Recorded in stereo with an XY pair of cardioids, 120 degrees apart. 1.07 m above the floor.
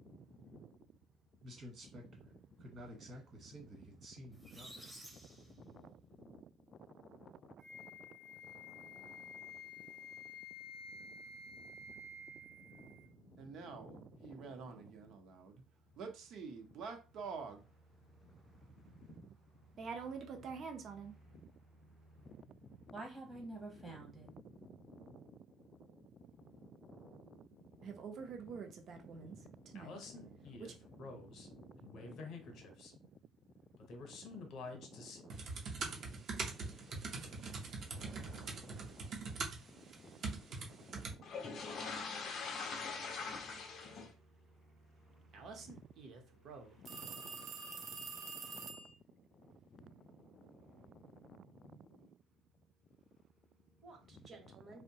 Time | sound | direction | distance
1.4 | a man speaking | 40° right | 1.3 m
4.3 | a squeak | straight ahead | 0.6 m
7.6 | a flute | 55° right | 0.8 m
13.4 | a man speaking | 60° right | 0.7 m
19.8 | a woman speaking | 45° right | 0.6 m
22.9 | a woman speaking | 5° right | 0.7 m
27.8 | a woman speaking | 50° right | 0.6 m
29.8 | a man speaking | 65° left | 0.8 m
35.3 | typing on a keyboard | 50° right | 0.6 m
41.2 | a toilet flushing | 55° left | 0.5 m
45.3 | a man speaking | 50° right | 0.8 m
46.9 | a phone ringing | 50° right | 0.6 m
53.8 | a woman speaking | 35° right | 0.9 m